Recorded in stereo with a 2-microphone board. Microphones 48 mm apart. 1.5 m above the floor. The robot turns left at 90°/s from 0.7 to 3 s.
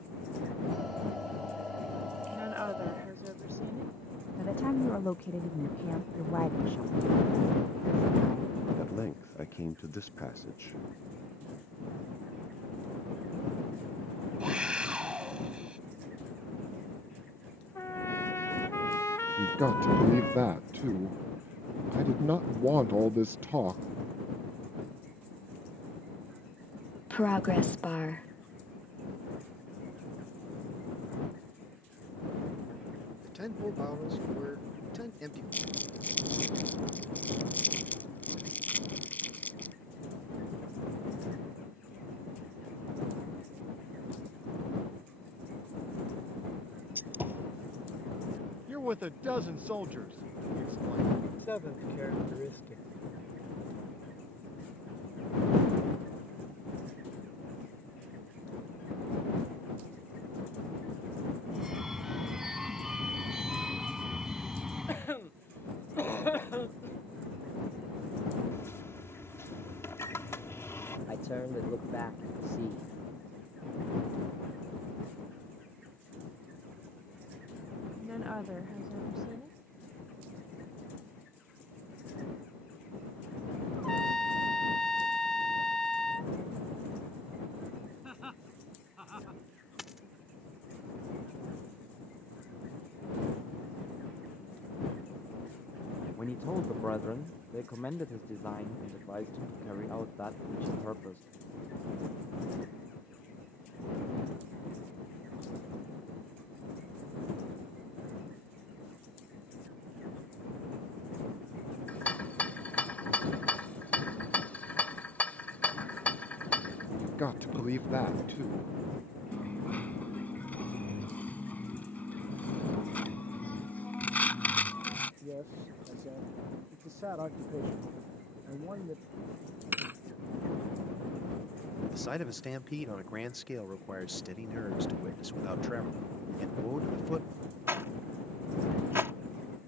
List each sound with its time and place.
2.3 s a woman speaking: 45° right; by 3.9 s 110° right
4.4 s a woman speaking: 50° left (ahead or behind)
8.8 s a man speaking: 80° left
14.4 s a scream: 25° right (ahead or behind)
17.8 s a trumpet: 80° left
19.4 s a man speaking: 55° right (ahead or behind)
27.1 s a woman speaking: 35° left (ahead or behind)
33.2 s a man speaking: 5° right (ahead or behind)
35.5 s crumpling: 40° left (ahead or behind)
47.0 s a gunshot: 45° right (ahead or behind)
48.7 s a man speaking: 35° right (ahead or behind)
51.4 s a man speaking: 45° left (ahead or behind)
61.5 s a phone ringing: 15° right (ahead or behind)
64.9 s a cough: 55° left (ahead or behind)
68.5 s a microwave: 80° left
71.1 s a man speaking: 65° left (ahead or behind)
78.0 s a woman speaking: 20° right (ahead or behind)
83.8 s a trumpet: 10° left (ahead or behind)
88.0 s laughter: 15° right (ahead or behind)
89.8 s a dropped coin: 5° right (ahead or behind)
96.2 s a man speaking: 40° left (ahead or behind)
111.9 s a rattle: 35° left (ahead or behind)
117.0 s a man speaking: 45° left (ahead or behind)
119.3 s a dropped coin: 35° left (ahead or behind)
125.2 s a man speaking: 85° right
129.7 s a thud: 50° right (ahead or behind)
131.9 s a man speaking: centre (ahead or behind)
137.7 s a rattle: 65° right (ahead or behind)